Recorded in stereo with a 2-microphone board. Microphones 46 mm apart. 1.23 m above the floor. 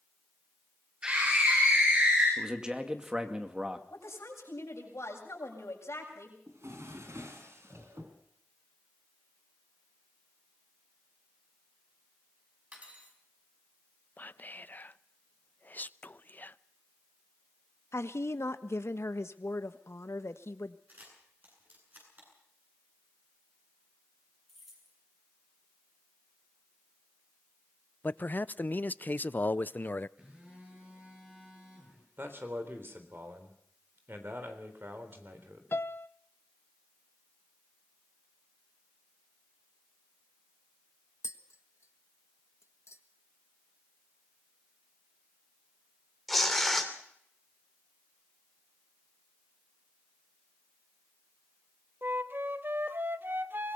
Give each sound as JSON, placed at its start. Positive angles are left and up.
{"t": 1.0, "sound": "a scream", "side_deg": -30, "distance_m": 8.0}
{"t": 2.4, "sound": "a man speaking", "side_deg": -15, "distance_m": 2.5}
{"t": 3.9, "sound": "a woman speaking", "side_deg": 85, "distance_m": 7.5}
{"t": 6.5, "sound": "a drawer", "side_deg": -75, "distance_m": 4.0}
{"t": 12.7, "sound": "cutlery clinking", "side_deg": -30, "distance_m": 5.0}
{"t": 14.2, "sound": "whispering", "side_deg": 40, "distance_m": 0.6}
{"t": 17.9, "sound": "a woman speaking", "side_deg": 75, "distance_m": 1.2}
{"t": 20.9, "sound": "a camera shutter", "side_deg": -45, "distance_m": 9.5}
{"t": 24.5, "sound": "keys jangling", "side_deg": 0, "distance_m": 8.5}
{"t": 28.0, "sound": "a man speaking", "side_deg": 40, "distance_m": 0.5}
{"t": 30.2, "sound": "a phone buzzing", "side_deg": -20, "distance_m": 9.0}
{"t": 32.2, "sound": "a man speaking", "side_deg": -55, "distance_m": 3.5}
{"t": 35.7, "sound": "a piano", "side_deg": 55, "distance_m": 0.6}
{"t": 41.2, "sound": "tapping", "side_deg": 80, "distance_m": 1.3}
{"t": 46.3, "sound": "tearing paper", "side_deg": 0, "distance_m": 3.0}
{"t": 52.0, "sound": "a flute", "side_deg": -50, "distance_m": 0.9}